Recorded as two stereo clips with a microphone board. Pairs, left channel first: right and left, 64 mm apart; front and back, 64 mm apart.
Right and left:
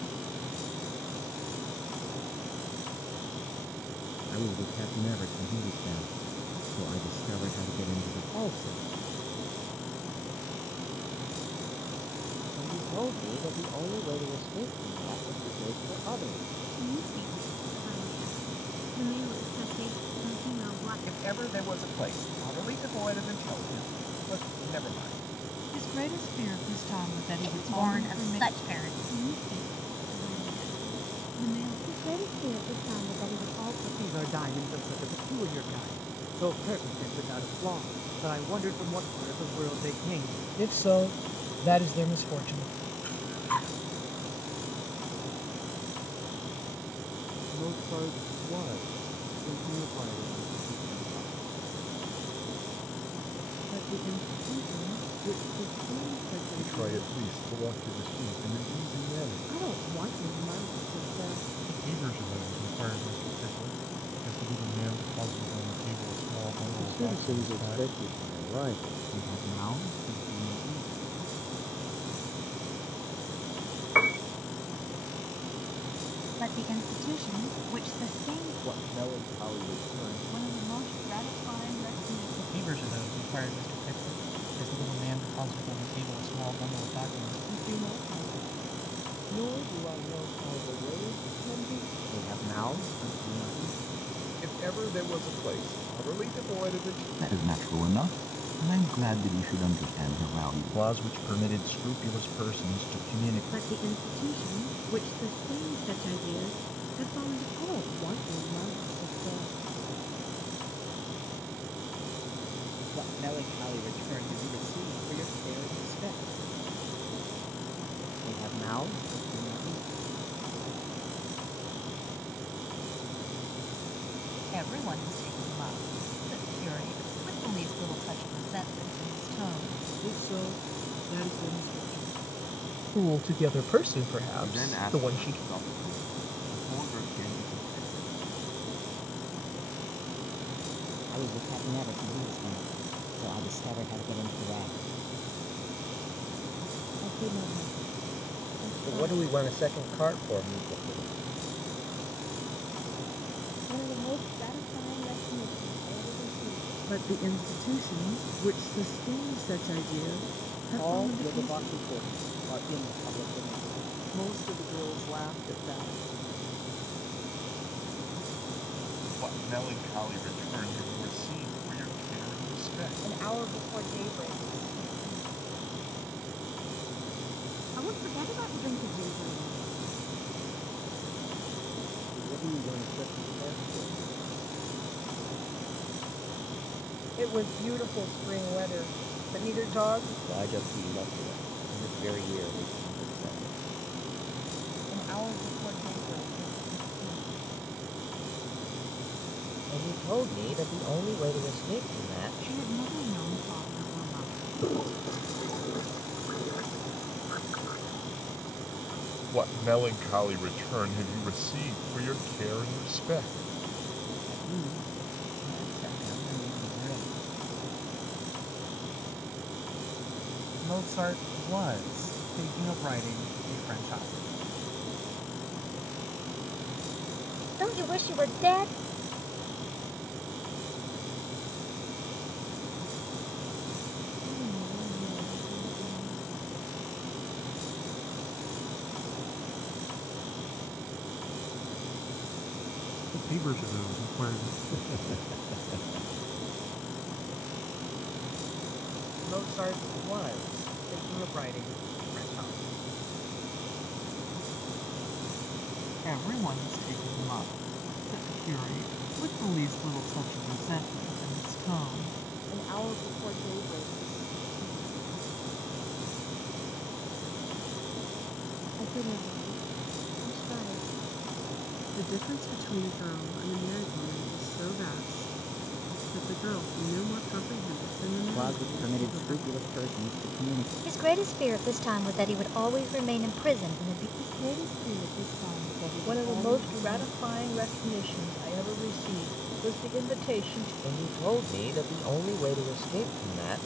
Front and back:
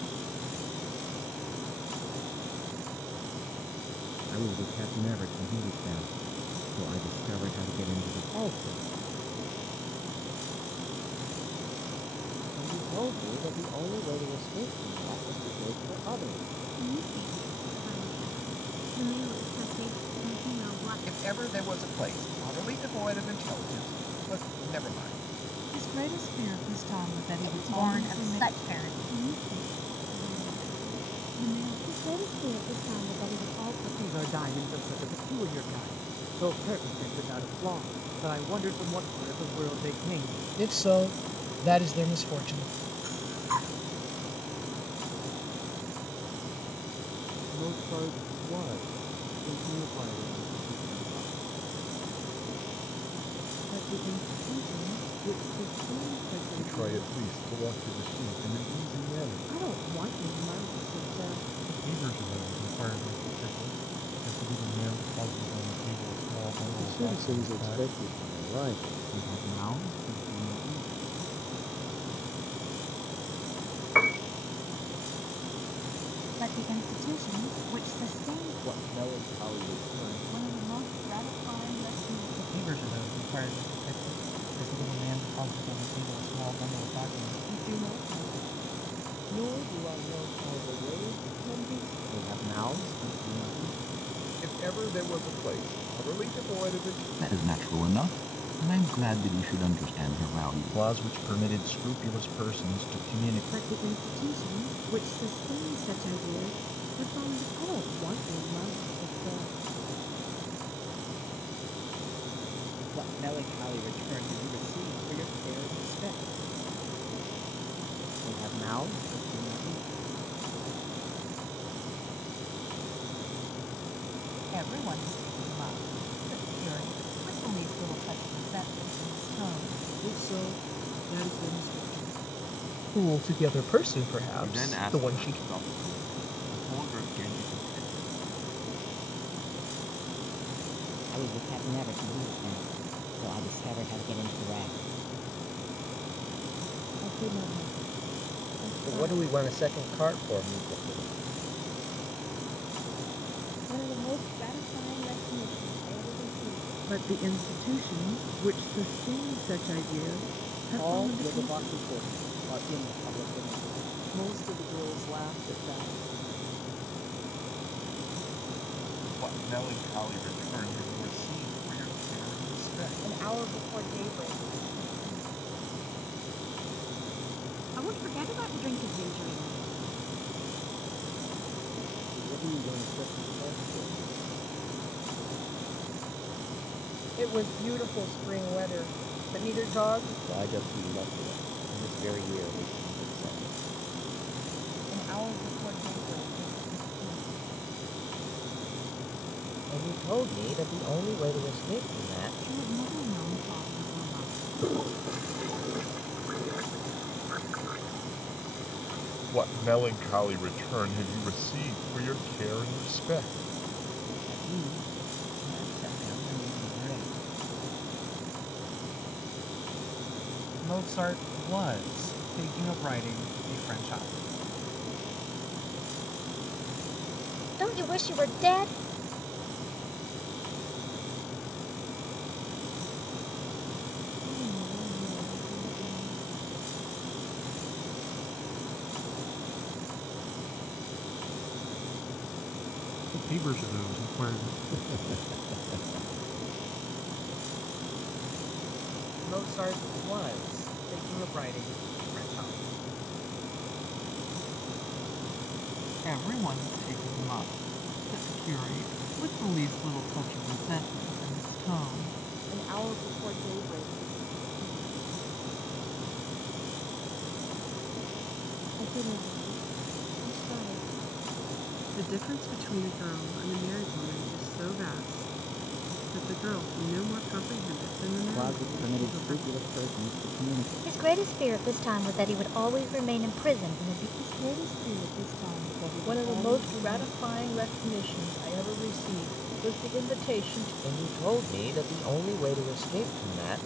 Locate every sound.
4.3 s a man speaking: 130° right
8.3 s a man speaking: 120° right
12.6 s a man speaking: 160° left
16.8 s a woman speaking: 140° left
21.1 s a man speaking: 70° right
25.7 s a woman speaking: 160° right
27.4 s a woman speaking: 15° right
29.1 s a woman speaking: 150° right
31.9 s a woman speaking: 155° left
33.8 s a man speaking: 140° left
40.6 s a man speaking: 100° right
43.0 s breathing: 150° right
47.5 s a man speaking: 135° left
53.7 s a woman speaking: 30° right
56.6 s a man speaking: 35° left
59.5 s a woman speaking: 140° left
61.7 s a man speaking: 25° left
66.8 s a man speaking: 150° left
69.1 s a man speaking: 40° right
74.0 s a piano: 110° left
76.4 s a woman speaking: 165° left
78.6 s a man speaking: 160° left
80.3 s a woman speaking: 170° right
82.4 s a man speaking: 170° right
87.5 s a woman speaking: 135° right
92.1 s a man speaking: 160° right
94.4 s a man speaking: 15° left
97.2 s a man speaking: 110° left
100.7 s a man speaking: 50° right
103.5 s a woman speaking: 155° right
107.6 s a woman speaking: 115° right
113.0 s a man speaking: 135° left
118.2 s a man speaking: 125° right
124.5 s a woman speaking: 175° left
130.0 s a man speaking: 40° right
132.9 s a woman speaking: 55° left
134.4 s a man speaking: 90° right
141.1 s a man speaking: 125° left
147.0 s a woman speaking: 135° left
148.9 s a man speaking: 100° right
153.7 s a woman speaking: 55° right
156.9 s a woman speaking: 120° right
160.8 s a man speaking: 140° right
164.1 s a woman speaking: 170° right
169.2 s a man speaking: 20° left
173.0 s a woman speaking: 145° right
177.8 s a woman speaking: 110° left
182.2 s a man speaking: 165° left
187.2 s a woman speaking: 50° left
190.2 s a man speaking: 145° left
194.9 s a woman speaking: 140° right
199.7 s a man speaking: 30° left
202.4 s a woman speaking: 160° left
204.6 s a toilet flushing: 105° right
209.3 s a man speaking: 40° left
214.3 s a man speaking: 125° right
220.6 s a man speaking: 65° left
227.6 s a woman speaking: 70° left
234.2 s a woman speaking: 120° left
243.1 s a man speaking: 55° right
244.6 s laughter: 140° right
249.2 s a man speaking: 125° left
256.1 s a woman speaking: 55° right
262.5 s a woman speaking: 120° right
268.8 s a woman speaking: 165° right
272.0 s a woman speaking: 110° right
278.4 s a man speaking: straight behind
280.9 s a woman speaking: 160° left
284.2 s a woman speaking: 140° left
286.1 s a woman speaking: 50° left
290.8 s a man speaking: 80° right